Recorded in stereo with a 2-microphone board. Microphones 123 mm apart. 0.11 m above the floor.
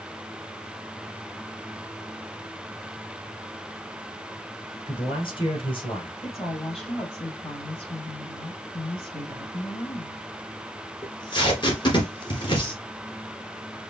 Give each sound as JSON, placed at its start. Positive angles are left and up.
{"t": 4.9, "sound": "a man speaking", "side_deg": 40, "distance_m": 1.9}
{"t": 6.2, "sound": "a woman speaking", "side_deg": 45, "distance_m": 3.5}
{"t": 11.0, "sound": "tape being pulled", "side_deg": 35, "distance_m": 2.0}